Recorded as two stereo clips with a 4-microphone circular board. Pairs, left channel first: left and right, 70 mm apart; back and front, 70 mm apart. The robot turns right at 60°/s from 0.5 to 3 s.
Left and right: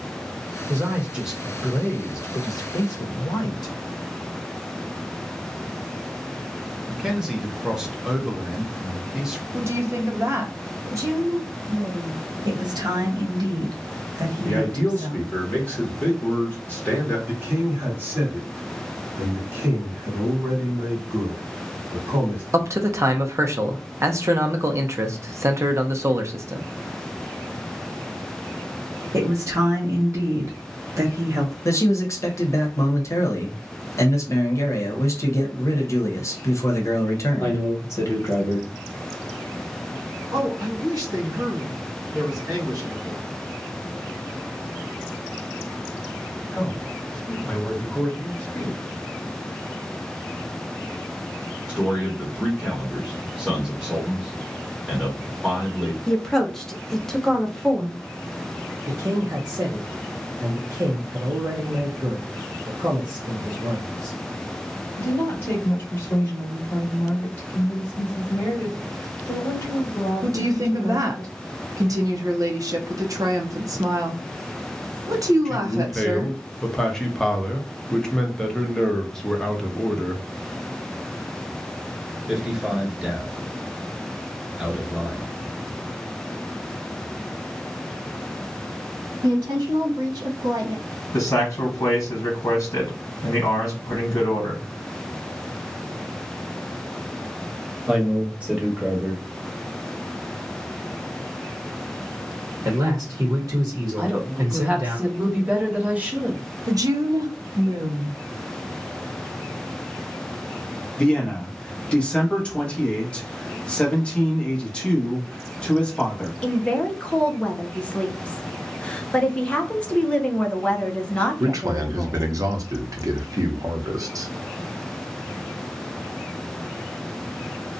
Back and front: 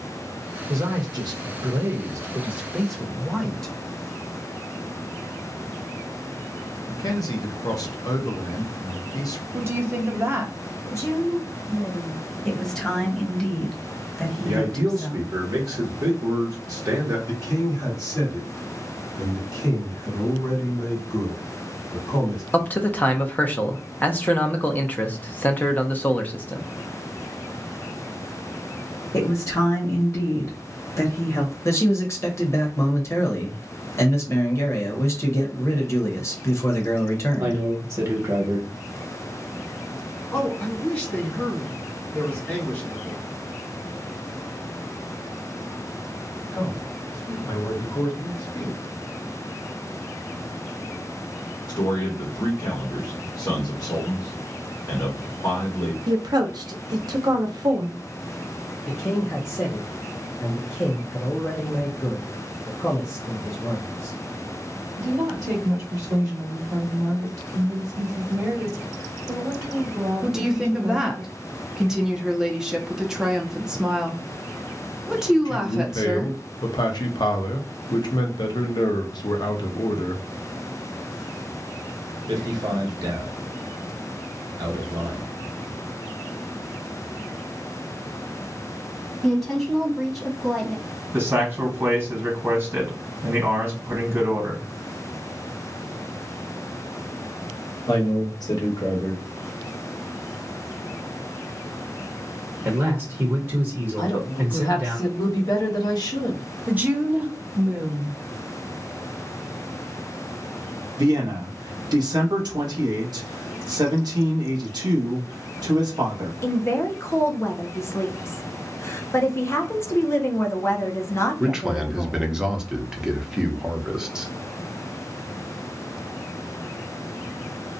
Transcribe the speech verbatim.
His eyes just blazed, but his face was white. Mackenzie had crossed Oberlin from the peace. What do you think of that? Jim knew it was time indeed that he... The ideal speaker makes his big words stand out. The king had said it, and the king had already made good the promise. Up to the time of Herschel, astronomical interest centered on the solar system. It was time indeed that he helped. That she was expected back momentarily, and Miss Berengaria wished to get rid of Julius before the girl returned. I know, said her driver. Oh, I wish they'd hurry. There was anguish in her. Come, speak my word before you speak. Story of the three calendars, sons of sultans, and of the five ladies. He approached. It took on a form. The king had said it, and the king had already made good the promise in his words. It did not take much persuasion on the part of Margaret to convince Missus Meredith. What do you think of that? Continued her ladyship with a triumphant smile. What do you she laugh at, pale, sir? The patchy pallor, which meant that her nerves were out of order. Fifty-five down. Out of line. The intentional breach of politeness. The sacks were placed as requested, and the arms put in good order. I know, said Hoopdriver. At last, he went to his easel I don't know, and sat down. It will be better that I should. The June moon. Vienna, December twenty-eighth, seventeen eighty-two, to his father. In very cold weather he sleeps. But if he happens to be living where the weather does not... Richland has been exhausted to get a few harvests.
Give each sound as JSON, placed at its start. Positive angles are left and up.
{"t": 0.7, "sound": "a man speaking", "azimuth_deg": -45, "distance_m": 0.7}
{"t": 6.9, "sound": "a man speaking", "azimuth_deg": -170, "distance_m": 0.7}
{"t": 9.5, "sound": "a woman speaking", "azimuth_deg": -50, "distance_m": 0.7}
{"t": 10.9, "sound": "a woman speaking", "azimuth_deg": -130, "distance_m": 1.1}
{"t": 12.4, "sound": "a woman speaking", "azimuth_deg": -100, "distance_m": 0.9}
{"t": 14.4, "sound": "a man speaking", "azimuth_deg": 25, "distance_m": 0.8}
{"t": 17.3, "sound": "a man speaking", "azimuth_deg": -150, "distance_m": 1.2}
{"t": 22.5, "sound": "a man speaking", "azimuth_deg": -120, "distance_m": 0.5}
{"t": 29.1, "sound": "a woman speaking", "azimuth_deg": -135, "distance_m": 0.7}
{"t": 31.6, "sound": "a man speaking", "azimuth_deg": 135, "distance_m": 0.8}
{"t": 37.4, "sound": "a man speaking", "azimuth_deg": 45, "distance_m": 1.1}
{"t": 40.3, "sound": "a man speaking", "azimuth_deg": -120, "distance_m": 1.3}
{"t": 46.5, "sound": "a man speaking", "azimuth_deg": 165, "distance_m": 1.2}
{"t": 51.7, "sound": "a man speaking", "azimuth_deg": -175, "distance_m": 1.0}
{"t": 56.1, "sound": "a woman speaking", "azimuth_deg": 5, "distance_m": 0.8}
{"t": 58.9, "sound": "a man speaking", "azimuth_deg": -125, "distance_m": 0.6}
{"t": 65.0, "sound": "a woman speaking", "azimuth_deg": 40, "distance_m": 1.0}
{"t": 70.2, "sound": "a woman speaking", "azimuth_deg": -80, "distance_m": 0.5}
{"t": 75.5, "sound": "a man speaking", "azimuth_deg": 170, "distance_m": 0.6}
{"t": 82.3, "sound": "a man speaking", "azimuth_deg": -10, "distance_m": 0.9}
{"t": 89.2, "sound": "a woman speaking", "azimuth_deg": -100, "distance_m": 1.0}
{"t": 91.1, "sound": "a man speaking", "azimuth_deg": 60, "distance_m": 1.2}
{"t": 97.9, "sound": "a man speaking", "azimuth_deg": -165, "distance_m": 1.1}
{"t": 102.7, "sound": "a man speaking", "azimuth_deg": -50, "distance_m": 0.7}
{"t": 104.0, "sound": "a woman speaking", "azimuth_deg": -160, "distance_m": 0.8}
{"t": 106.7, "sound": "a woman speaking", "azimuth_deg": -65, "distance_m": 0.6}
{"t": 111.0, "sound": "a man speaking", "azimuth_deg": 15, "distance_m": 0.9}
{"t": 116.4, "sound": "a woman speaking", "azimuth_deg": 155, "distance_m": 0.5}
{"t": 121.4, "sound": "a man speaking", "azimuth_deg": -80, "distance_m": 0.6}